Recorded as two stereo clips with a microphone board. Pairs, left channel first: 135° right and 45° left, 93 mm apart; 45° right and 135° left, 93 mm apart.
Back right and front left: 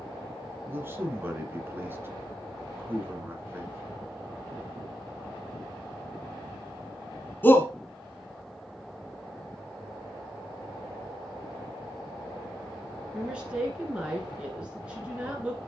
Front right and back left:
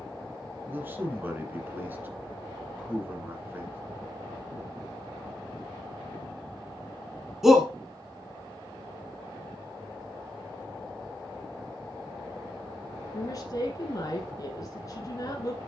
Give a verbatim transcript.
Will somebody be pleased to hoover my faith? Oh! Your mistake in life is that you do not look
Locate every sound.
0.7 s a man speaking: 85° left, 1.8 m
7.4 s a shout: 145° right, 1.1 m
13.1 s a woman speaking: 25° right, 1.5 m